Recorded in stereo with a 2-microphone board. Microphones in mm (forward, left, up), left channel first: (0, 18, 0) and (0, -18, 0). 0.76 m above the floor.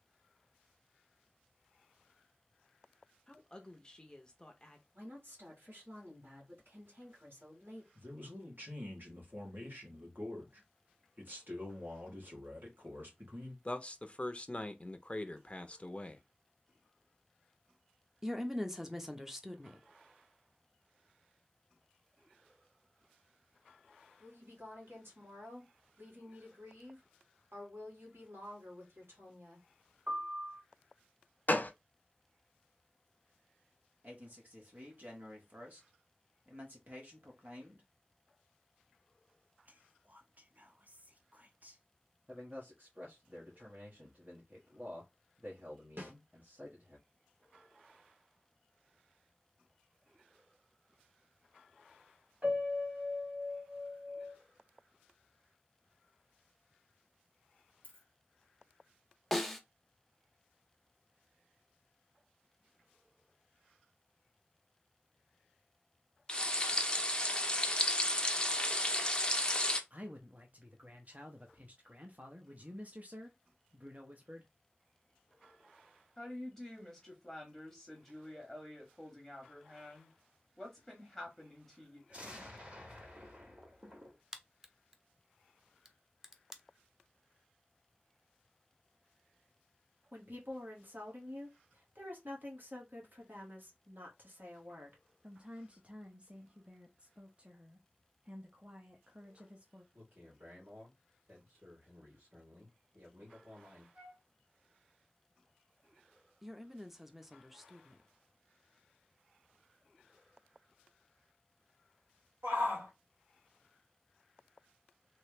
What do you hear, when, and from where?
3.3 s a woman speaking: 20° left (ahead or behind), 0.7 m
4.9 s a woman speaking: 70° right (ahead or behind), 2.5 m
8.0 s a man speaking: 60° right (ahead or behind), 1.9 m
13.7 s a man speaking: 30° left (ahead or behind), 0.6 m
18.2 s a woman speaking: 10° right (ahead or behind), 0.6 m
24.2 s a woman speaking: 75° right (ahead or behind), 2.5 m
30.1 s a piano: 55° right (ahead or behind), 0.7 m
31.5 s a gunshot: 55° left (ahead or behind), 0.5 m
34.0 s a man speaking: 50° right (ahead or behind), 1.3 m
39.6 s whispering: 45° right (ahead or behind), 0.8 m
42.3 s a man speaking: 50° right (ahead or behind), 1.4 m
46.0 s a snare drum: 60° right (ahead or behind), 1.3 m
52.4 s a piano: 35° right (ahead or behind), 2.5 m
57.8 s a dropped coin: 60° right (ahead or behind), 1.4 m
59.3 s a snare drum: centre (ahead or behind), 0.6 m
66.3 s frying: 20° left (ahead or behind), 0.6 m
69.9 s a man speaking: 45° right (ahead or behind), 0.6 m
76.2 s a woman speaking: centre (ahead or behind), 1.4 m
82.1 s an explosion: 35° right (ahead or behind), 1.3 m
84.3 s a crack: 10° right (ahead or behind), 0.6 m
90.1 s a woman speaking: 60° right (ahead or behind), 1.4 m
95.2 s a woman speaking: 35° right (ahead or behind), 0.6 m
99.9 s a man speaking: 60° right (ahead or behind), 2 m
104.0 s a flute: 35° right (ahead or behind), 2.5 m
106.4 s a woman speaking: 5° right (ahead or behind), 0.5 m
112.4 s a shout: 80° right, 2.5 m